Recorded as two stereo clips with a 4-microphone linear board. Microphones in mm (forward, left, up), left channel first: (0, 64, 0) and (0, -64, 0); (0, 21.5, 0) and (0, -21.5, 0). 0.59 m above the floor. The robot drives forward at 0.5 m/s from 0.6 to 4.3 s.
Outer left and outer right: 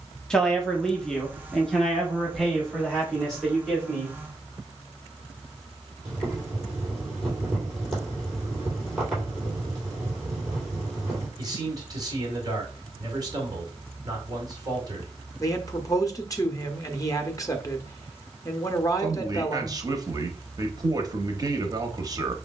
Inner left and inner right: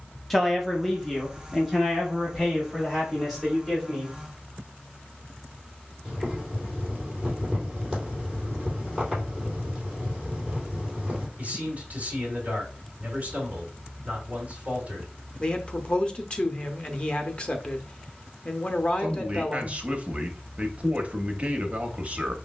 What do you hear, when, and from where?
0.3 s a man speaking: 5° left (ahead or behind), 0.8 m; by 4.2 s centre (ahead or behind), 2.5 m
6.0 s boiling: centre (ahead or behind), 2.5 m
11.4 s a man speaking: 35° right (ahead or behind), 1.6 m
15.4 s a man speaking: 30° left (ahead or behind), 0.7 m
19.0 s a man speaking: 35° right (ahead or behind), 0.7 m